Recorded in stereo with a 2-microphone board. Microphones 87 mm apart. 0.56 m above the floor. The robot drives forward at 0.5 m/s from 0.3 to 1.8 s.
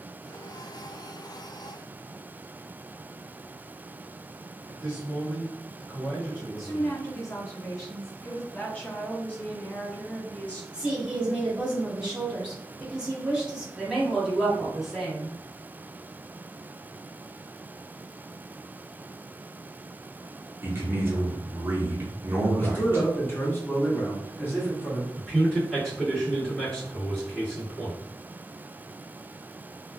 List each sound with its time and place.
4.7 s a man speaking: 30° right (ahead or behind), 1.5 m
6.6 s a woman speaking: 40° left (ahead or behind), 0.8 m
8.5 s a woman speaking: 20° left (ahead or behind), 0.6 m
10.7 s a woman speaking: 15° right (ahead or behind), 1.1 m
13.8 s a woman speaking: 5° right (ahead or behind), 1.0 m
20.6 s a man speaking: 30° right (ahead or behind), 0.9 m
22.6 s a man speaking: 25° left (ahead or behind), 0.9 m
25.2 s a man speaking: 10° left (ahead or behind), 1.7 m